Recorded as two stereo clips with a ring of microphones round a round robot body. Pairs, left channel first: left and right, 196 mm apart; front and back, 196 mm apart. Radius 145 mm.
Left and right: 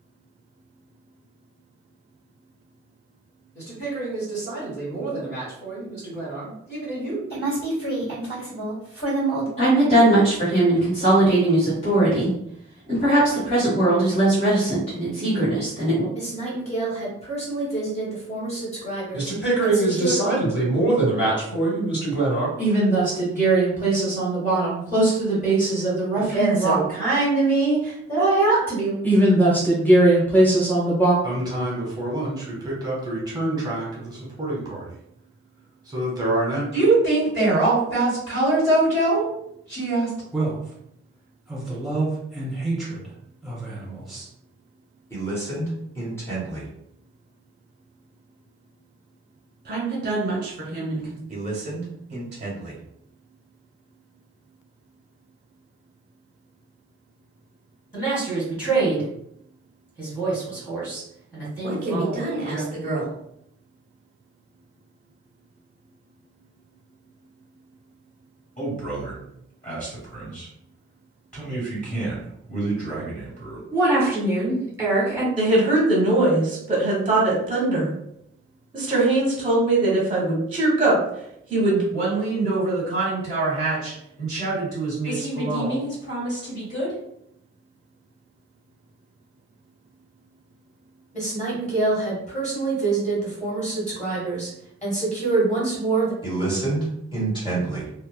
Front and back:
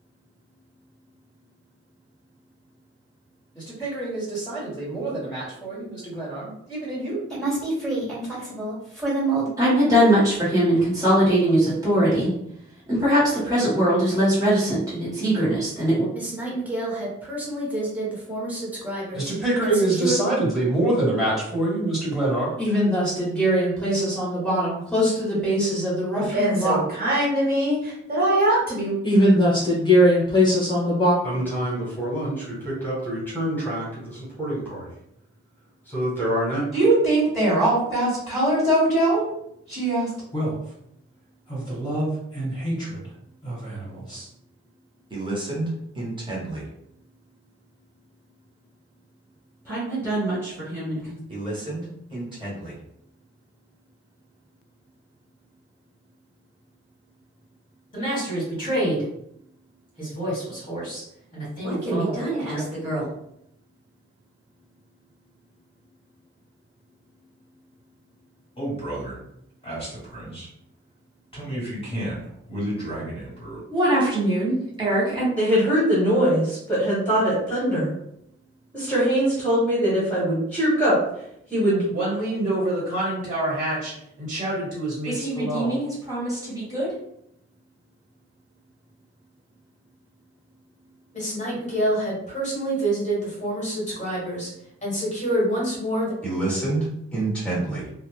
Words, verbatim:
Mister Pickering is decidedly more than a match for you, Mister Glenarm, even in you. It must be free and flexible, for the mold... Time had done much for him in consolidating his authority, and perhaps the present world is less reticent in its eagerness than it was. Miss Nightingale had personally visited the former subscribers. Mister Pickering is decidedly more than a match for you, Mister Glenarm. Even thus did Gary place us on the bottom, close to the bases of the rough-hewn rock. So kind to me that I ought to be. Even thus did Gary place us on the bottom. Sometime before lunch, we picked up the return track of the supporting party, so that there are now. Do you think they are all fast colors, Ojo? She asked. Twelve. Of the love and hatred of animals. He listened intently. Time had done much for him. He listened intently. The master is betrayed. His voice was hoarse, and a thing What can be done? asked the girl. Oh, brother, asked the prince. Tell me if you can, we're the Dragon Emperor. One afternoon, Eric and... They had heard the noise, but had thought it thunder. Mister Haynes told me that if I would chirk up, he would... One leaned over the conning tower hatch and shouted to his mates Is he below. redeeming his promise to be good? Miss Nightingale had personally visited the former subscribers and secured once more... The... He listened intently.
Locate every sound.
3.5 s a man speaking: 80° left, 1.6 m
7.3 s a woman speaking: 85° left, 1.9 m
9.6 s a woman speaking: 120° left, 1.2 m
16.1 s a woman speaking: 105° left, 1.0 m
19.1 s a man speaking: 90° left, 1.9 m
22.6 s a woman speaking: 85° left, 1.7 m
26.1 s a woman speaking: 165° left, 1.3 m
29.0 s a woman speaking: 20° left, 0.9 m
31.2 s a man speaking: 65° right, 1.0 m
36.7 s a woman speaking: 95° left, 1.8 m
40.3 s a man speaking: straight ahead, 1.4 m
45.1 s a man speaking: 150° left, 0.9 m
49.6 s a woman speaking: 105° right, 1.4 m
51.3 s a man speaking: 125° right, 1.3 m
57.9 s a man speaking: 30° left, 1.5 m
61.6 s a woman speaking: 105° right, 1.5 m
68.6 s a man speaking: 55° left, 1.9 m
73.7 s a woman speaking: 155° right, 0.9 m
75.4 s a woman speaking: 70° right, 0.9 m
81.9 s a woman speaking: 150° left, 1.5 m
85.0 s a woman speaking: 110° left, 1.5 m
91.1 s a woman speaking: 45° left, 1.4 m
96.2 s a man speaking: 75° left, 1.5 m